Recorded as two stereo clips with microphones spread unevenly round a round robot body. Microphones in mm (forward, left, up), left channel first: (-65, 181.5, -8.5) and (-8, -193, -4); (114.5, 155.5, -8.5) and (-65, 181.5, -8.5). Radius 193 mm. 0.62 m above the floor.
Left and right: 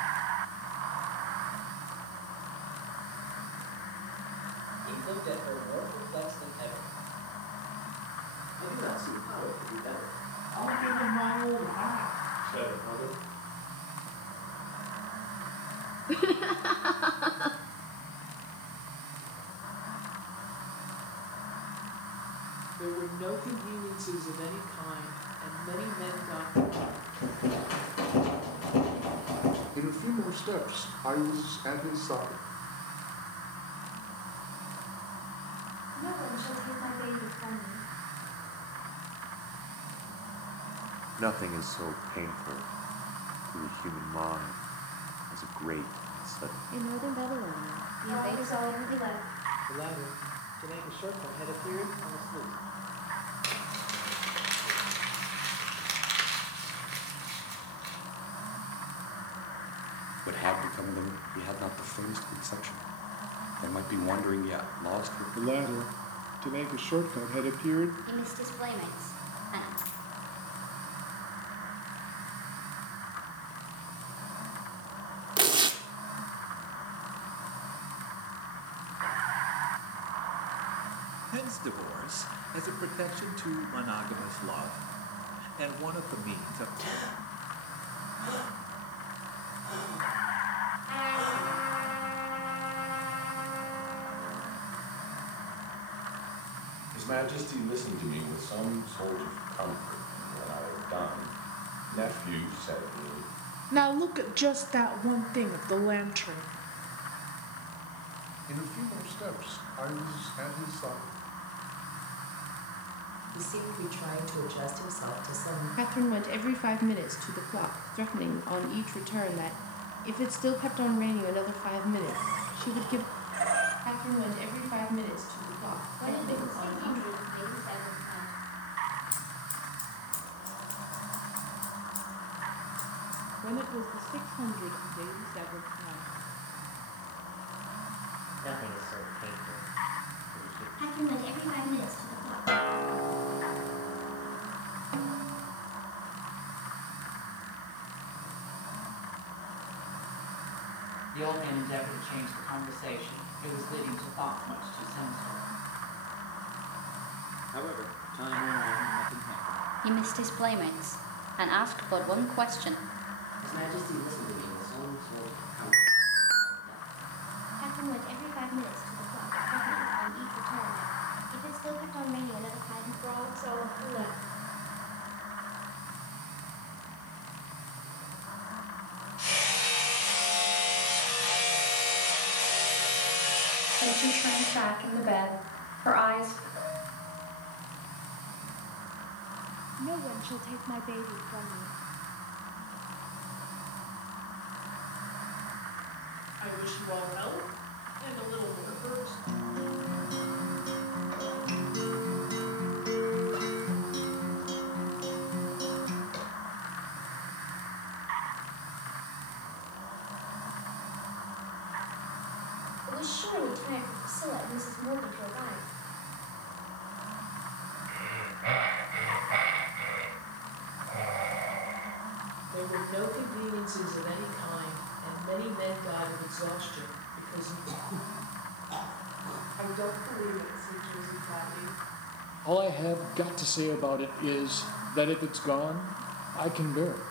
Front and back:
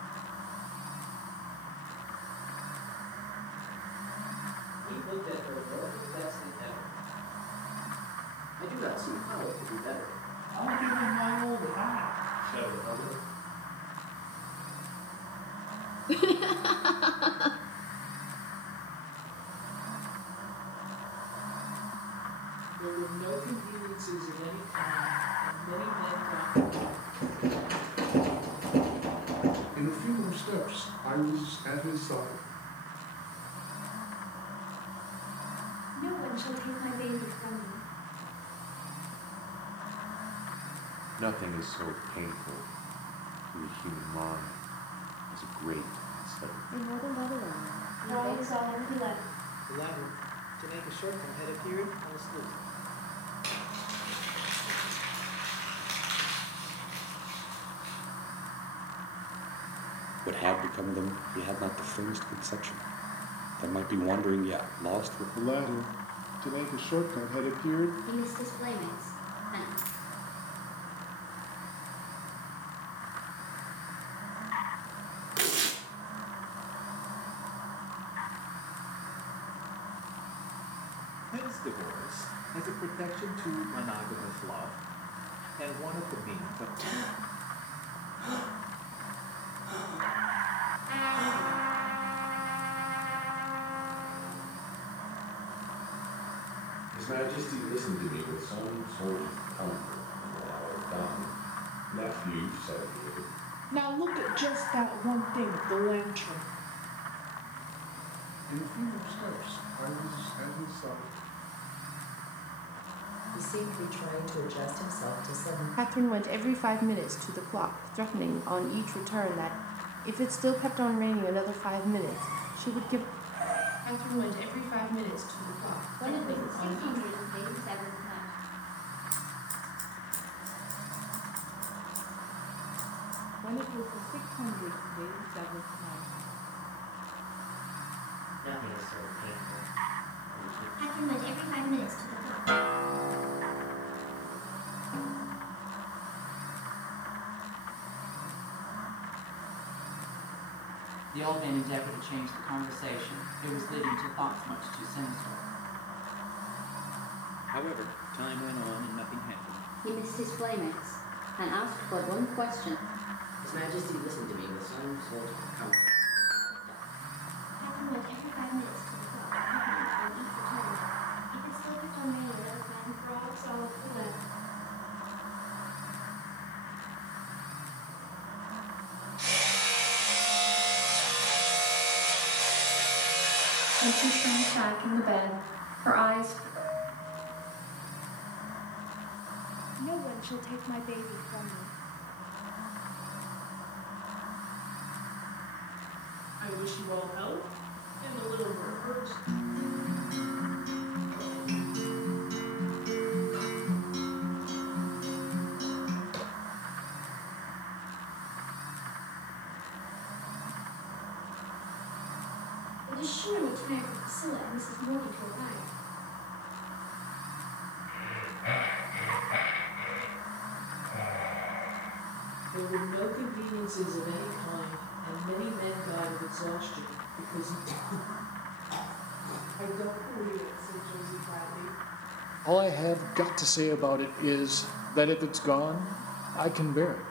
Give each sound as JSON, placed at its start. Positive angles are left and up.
{"t": 4.8, "sound": "a man speaking", "azimuth_deg": -110, "distance_m": 3.5}
{"t": 8.6, "sound": "a man speaking", "azimuth_deg": 145, "distance_m": 6.0}
{"t": 10.5, "sound": "a man speaking", "azimuth_deg": 135, "distance_m": 6.0}
{"t": 16.1, "sound": "laughter", "azimuth_deg": 15, "distance_m": 0.6}
{"t": 22.8, "sound": "a woman speaking", "azimuth_deg": -170, "distance_m": 1.6}
{"t": 26.6, "sound": "a rattle", "azimuth_deg": 135, "distance_m": 4.5}
{"t": 29.8, "sound": "a man speaking", "azimuth_deg": -160, "distance_m": 2.0}
{"t": 36.0, "sound": "a woman speaking", "azimuth_deg": 15, "distance_m": 2.5}
{"t": 41.2, "sound": "a man speaking", "azimuth_deg": -155, "distance_m": 0.6}
{"t": 46.7, "sound": "a woman speaking", "azimuth_deg": -50, "distance_m": 0.7}
{"t": 48.1, "sound": "a woman speaking", "azimuth_deg": 105, "distance_m": 5.0}
{"t": 49.7, "sound": "a man speaking", "azimuth_deg": 5, "distance_m": 1.8}
{"t": 53.4, "sound": "crumpling", "azimuth_deg": -145, "distance_m": 1.9}
{"t": 60.3, "sound": "a man speaking", "azimuth_deg": 125, "distance_m": 1.1}
{"t": 65.3, "sound": "a man speaking", "azimuth_deg": -30, "distance_m": 0.6}
{"t": 68.1, "sound": "a woman speaking", "azimuth_deg": -45, "distance_m": 1.8}
{"t": 69.8, "sound": "a dropped coin", "azimuth_deg": 150, "distance_m": 4.5}
{"t": 75.4, "sound": "tearing paper", "azimuth_deg": -160, "distance_m": 0.8}
{"t": 81.3, "sound": "a man speaking", "azimuth_deg": -105, "distance_m": 0.8}
{"t": 86.8, "sound": "a gasp", "azimuth_deg": 160, "distance_m": 6.0}
{"t": 90.9, "sound": "a trumpet", "azimuth_deg": 140, "distance_m": 5.0}
{"t": 96.9, "sound": "a man speaking", "azimuth_deg": -100, "distance_m": 3.5}
{"t": 103.7, "sound": "a woman speaking", "azimuth_deg": -135, "distance_m": 0.7}
{"t": 108.5, "sound": "a man speaking", "azimuth_deg": -170, "distance_m": 2.5}
{"t": 113.3, "sound": "a woman speaking", "azimuth_deg": -35, "distance_m": 2.5}
{"t": 115.8, "sound": "a woman speaking", "azimuth_deg": 120, "distance_m": 0.8}
{"t": 122.0, "sound": "a squeak", "azimuth_deg": -140, "distance_m": 1.0}
{"t": 123.8, "sound": "a woman speaking", "azimuth_deg": -10, "distance_m": 3.0}
{"t": 126.0, "sound": "a woman speaking", "azimuth_deg": 120, "distance_m": 4.5}
{"t": 129.1, "sound": "scissors", "azimuth_deg": 175, "distance_m": 2.5}
{"t": 133.4, "sound": "a woman speaking", "azimuth_deg": -120, "distance_m": 0.9}
{"t": 138.4, "sound": "a man speaking", "azimuth_deg": -175, "distance_m": 2.5}
{"t": 140.8, "sound": "a woman speaking", "azimuth_deg": 160, "distance_m": 7.0}
{"t": 142.5, "sound": "a guitar", "azimuth_deg": 180, "distance_m": 4.5}
{"t": 144.9, "sound": "a snare drum", "azimuth_deg": -90, "distance_m": 0.8}
{"t": 151.1, "sound": "a woman speaking", "azimuth_deg": 110, "distance_m": 5.5}
{"t": 157.5, "sound": "a man speaking", "azimuth_deg": 20, "distance_m": 0.9}
{"t": 159.8, "sound": "a woman speaking", "azimuth_deg": -85, "distance_m": 1.1}
{"t": 163.4, "sound": "a man speaking", "azimuth_deg": 155, "distance_m": 6.5}
{"t": 165.7, "sound": "an alarm", "azimuth_deg": -135, "distance_m": 1.1}
{"t": 167.6, "sound": "a woman speaking", "azimuth_deg": -170, "distance_m": 3.5}
{"t": 173.0, "sound": "a woman speaking", "azimuth_deg": -155, "distance_m": 3.0}
{"t": 179.2, "sound": "hammering", "azimuth_deg": 150, "distance_m": 4.5}
{"t": 183.8, "sound": "a woman speaking", "azimuth_deg": 165, "distance_m": 3.5}
{"t": 186.6, "sound": "a piano", "azimuth_deg": 130, "distance_m": 4.5}
{"t": 189.8, "sound": "a woman speaking", "azimuth_deg": -15, "distance_m": 0.7}
{"t": 196.4, "sound": "a woman speaking", "azimuth_deg": 170, "distance_m": 4.5}
{"t": 199.3, "sound": "a guitar", "azimuth_deg": -160, "distance_m": 2.0}
{"t": 206.1, "sound": "tapping", "azimuth_deg": 105, "distance_m": 4.0}
{"t": 212.9, "sound": "a woman speaking", "azimuth_deg": -160, "distance_m": 3.5}
{"t": 217.9, "sound": "breathing", "azimuth_deg": -35, "distance_m": 0.9}
{"t": 222.5, "sound": "a woman speaking", "azimuth_deg": -140, "distance_m": 2.5}
{"t": 227.7, "sound": "throat clearing", "azimuth_deg": -5, "distance_m": 1.5}
{"t": 229.6, "sound": "a woman speaking", "azimuth_deg": -110, "distance_m": 2.5}
{"t": 232.4, "sound": "a man speaking", "azimuth_deg": 35, "distance_m": 0.6}